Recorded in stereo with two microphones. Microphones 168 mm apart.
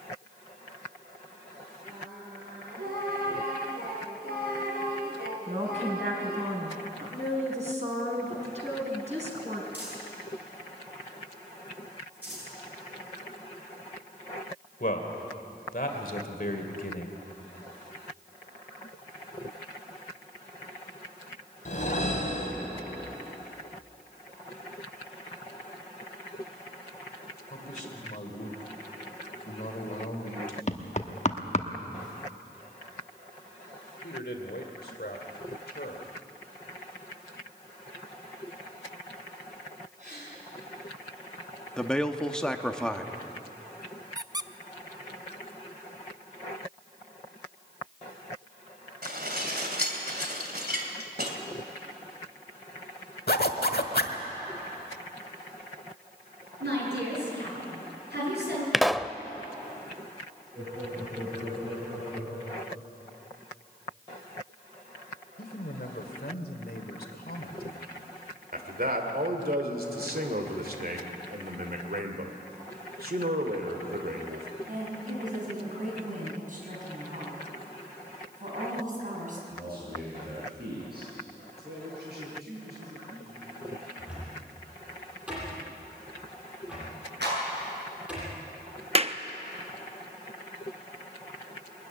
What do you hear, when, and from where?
1.9 s singing: 65° right (ahead or behind), 5 m
5.5 s a woman speaking: 40° right (ahead or behind), 5 m
9.7 s crumpling: 10° right (ahead or behind), 9 m
14.8 s a man speaking: 55° left (ahead or behind), 2.5 m
21.6 s a whoosh: 45° left (ahead or behind), 3 m
27.5 s a man speaking: 45° left (ahead or behind), 3 m
30.7 s knocking: 40° left (ahead or behind), 1.0 m
34.0 s a man speaking: 70° left (ahead or behind), 2 m
40.0 s a gasp: 45° right (ahead or behind), 9 m
41.8 s a man speaking: 5° left (ahead or behind), 1.0 m
44.1 s a squeak: 20° right (ahead or behind), 0.5 m
49.0 s dishes clattering: 60° right (ahead or behind), 2.5 m
53.3 s a zipper: 65° left (ahead or behind), 1.2 m
56.6 s a woman speaking: 75° right (ahead or behind), 8.5 m
58.7 s a pop: centre (ahead or behind), 0.6 m
60.5 s laughter: 20° right (ahead or behind), 8.5 m
65.4 s a man speaking: 60° left (ahead or behind), 2 m
68.5 s a man speaking: 60° right (ahead or behind), 2.5 m
74.6 s a woman speaking: 50° right (ahead or behind), 6 m
79.5 s a man speaking: 65° right (ahead or behind), 8.5 m
81.6 s a man speaking: 65° right (ahead or behind), 10 m
84.0 s a cupboard door: 5° right (ahead or behind), 9 m
87.2 s a clap: 85° right, 8 m
89.0 s a clap: 35° right (ahead or behind), 0.6 m